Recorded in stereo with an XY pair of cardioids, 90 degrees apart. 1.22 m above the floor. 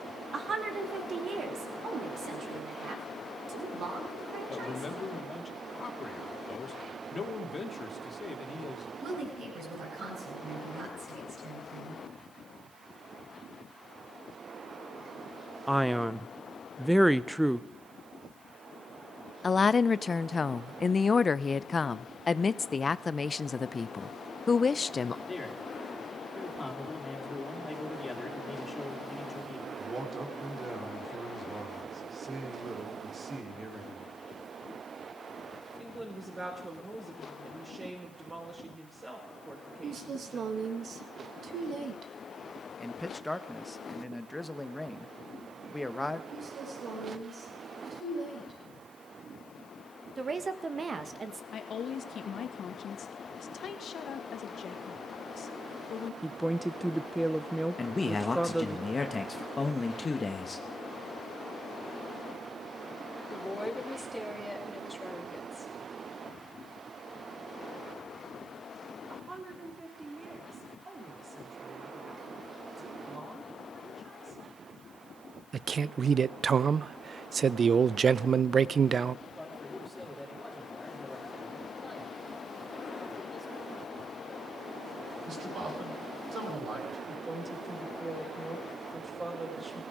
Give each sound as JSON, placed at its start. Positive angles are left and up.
{"t": 0.3, "sound": "a woman speaking", "azimuth_deg": -50, "distance_m": 3.0}
{"t": 4.5, "sound": "a man speaking", "azimuth_deg": 40, "distance_m": 2.5}
{"t": 9.0, "sound": "a woman speaking", "azimuth_deg": -70, "distance_m": 8.5}
{"t": 15.7, "sound": "a man speaking", "azimuth_deg": -5, "distance_m": 0.7}
{"t": 19.4, "sound": "a woman speaking", "azimuth_deg": 35, "distance_m": 0.6}
{"t": 25.3, "sound": "a man speaking", "azimuth_deg": 20, "distance_m": 3.5}
{"t": 29.8, "sound": "a man speaking", "azimuth_deg": -50, "distance_m": 3.5}
{"t": 35.8, "sound": "a woman speaking", "azimuth_deg": -35, "distance_m": 4.5}
{"t": 39.8, "sound": "a woman speaking", "azimuth_deg": -65, "distance_m": 1.9}
{"t": 42.8, "sound": "a man speaking", "azimuth_deg": 10, "distance_m": 1.2}
{"t": 46.3, "sound": "a woman speaking", "azimuth_deg": -70, "distance_m": 6.0}
{"t": 50.2, "sound": "a woman speaking", "azimuth_deg": -40, "distance_m": 1.3}
{"t": 51.5, "sound": "a woman speaking", "azimuth_deg": 65, "distance_m": 1.6}
{"t": 56.2, "sound": "a woman speaking", "azimuth_deg": -10, "distance_m": 0.6}
{"t": 57.8, "sound": "a man speaking", "azimuth_deg": 30, "distance_m": 1.2}
{"t": 63.3, "sound": "a woman speaking", "azimuth_deg": 5, "distance_m": 4.5}
{"t": 69.1, "sound": "a woman speaking", "azimuth_deg": -35, "distance_m": 3.5}
{"t": 75.5, "sound": "a man speaking", "azimuth_deg": -50, "distance_m": 0.5}
{"t": 79.3, "sound": "a man speaking", "azimuth_deg": 5, "distance_m": 5.5}
{"t": 85.2, "sound": "a man speaking", "azimuth_deg": -70, "distance_m": 8.0}
{"t": 87.1, "sound": "a woman speaking", "azimuth_deg": -25, "distance_m": 5.0}